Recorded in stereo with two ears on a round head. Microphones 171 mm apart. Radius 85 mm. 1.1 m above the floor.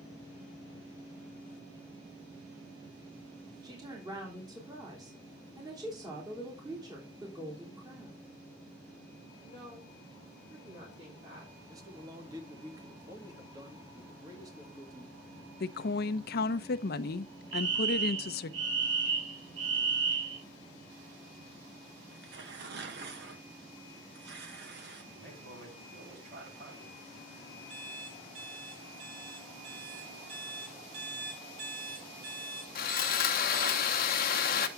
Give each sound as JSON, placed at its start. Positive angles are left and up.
{"t": 3.6, "sound": "a woman speaking", "side_deg": -20, "distance_m": 3.0}
{"t": 9.4, "sound": "a woman speaking", "side_deg": -30, "distance_m": 4.0}
{"t": 11.7, "sound": "a man speaking", "side_deg": -20, "distance_m": 1.6}
{"t": 15.6, "sound": "a woman speaking", "side_deg": 55, "distance_m": 0.5}
{"t": 17.5, "sound": "a fire alarm", "side_deg": -70, "distance_m": 4.0}
{"t": 22.1, "sound": "tearing paper", "side_deg": -60, "distance_m": 1.5}
{"t": 25.1, "sound": "a man speaking", "side_deg": -55, "distance_m": 8.5}
{"t": 27.7, "sound": "an alarm clock", "side_deg": -80, "distance_m": 3.5}
{"t": 32.8, "sound": "sawing", "side_deg": 50, "distance_m": 1.0}